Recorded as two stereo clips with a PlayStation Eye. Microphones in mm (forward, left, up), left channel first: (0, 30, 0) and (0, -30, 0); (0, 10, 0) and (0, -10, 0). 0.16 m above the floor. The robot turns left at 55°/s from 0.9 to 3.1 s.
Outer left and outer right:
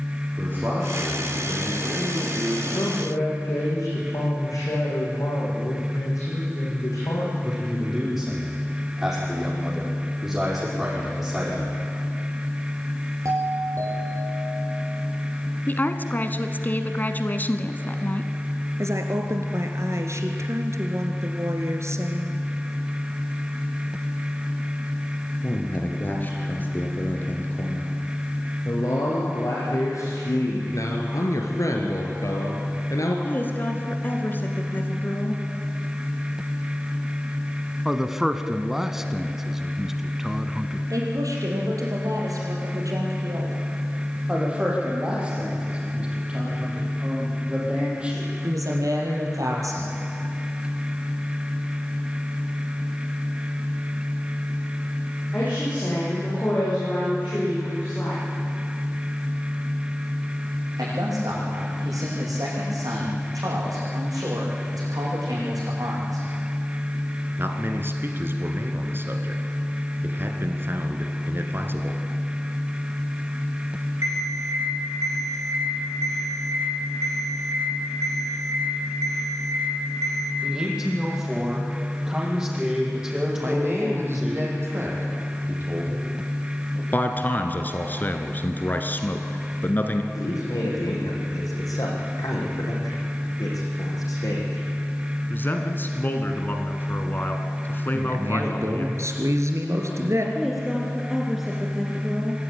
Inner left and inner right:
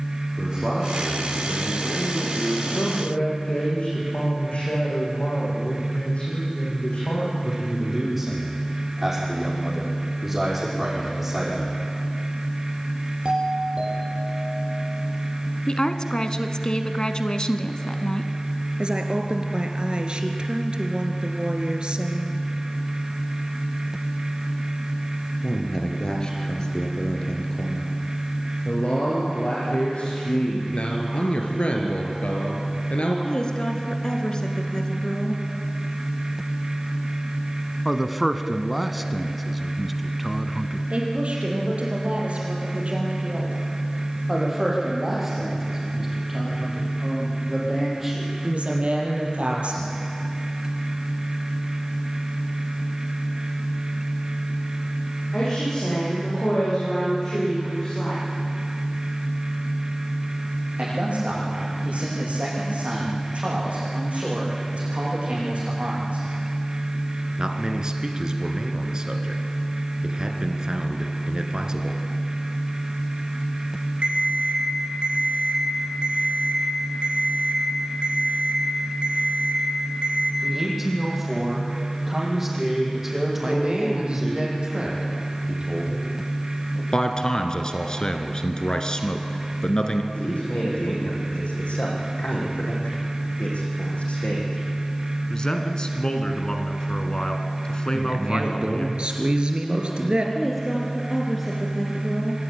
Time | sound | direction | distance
0.4 | a man speaking | 40° right | 6.5 m
2.7 | a man speaking | 45° left (ahead or behind) | 10 m
7.4 | a man speaking | 10° right (ahead or behind) | 7 m
13.2 | a doorbell | 60° right (ahead or behind) | 6.5 m
15.7 | a woman speaking | 30° left (ahead or behind) | 1.2 m
18.8 | a woman speaking | 55° right (ahead or behind) | 2.0 m
25.4 | a man speaking | 30° left (ahead or behind) | 3.5 m
28.6 | a man speaking | 65° left (ahead or behind) | 4 m
30.7 | a man speaking | 60° left (ahead or behind) | 3 m
33.2 | a woman speaking | 35° left (ahead or behind) | 2.5 m
37.9 | a man speaking | 5° right (ahead or behind) | 1.0 m
40.9 | a woman speaking | 75° right (ahead or behind) | 5 m
44.3 | a man speaking | 20° right (ahead or behind) | 6 m
48.4 | a woman speaking | 70° right (ahead or behind) | 4.5 m
55.3 | a woman speaking | 30° left (ahead or behind) | 9 m
60.8 | a man speaking | 80° right | 8.5 m
67.4 | a man speaking | 40° right (ahead or behind) | 2.0 m
74.0 | an alarm clock | 60° right (ahead or behind) | 3.5 m
80.4 | a man speaking | 15° right (ahead or behind) | 6 m
83.4 | a man speaking | 45° right (ahead or behind) | 6 m
86.9 | a man speaking | 30° left (ahead or behind) | 1.7 m
90.1 | a man speaking | 75° left (ahead or behind) | 7 m
95.3 | a man speaking | 35° left (ahead or behind) | 2 m
97.9 | a man speaking | 55° right (ahead or behind) | 3 m
100.3 | a woman speaking | centre (ahead or behind) | 2 m